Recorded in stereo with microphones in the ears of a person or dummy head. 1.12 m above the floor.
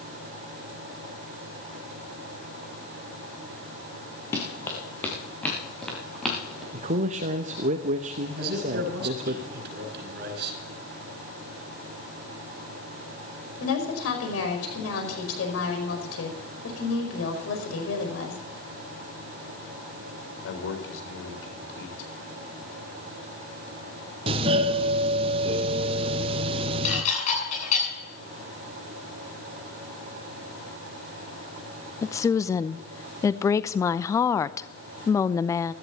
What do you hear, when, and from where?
4.3 s running footsteps: 15° left (ahead or behind), 5.5 m; by 6.6 s centre (ahead or behind), 7 m
6.7 s a man speaking: 40° right (ahead or behind), 0.8 m
8.4 s a man speaking: 65° right (ahead or behind), 5.5 m
13.6 s a woman speaking: 85° left, 5 m
20.4 s a man speaking: 75° left (ahead or behind), 4.5 m
24.3 s a doorbell: 20° right (ahead or behind), 0.9 m
26.9 s dishes clattering: 40° left (ahead or behind), 9 m
32.0 s a woman speaking: 20° left (ahead or behind), 0.5 m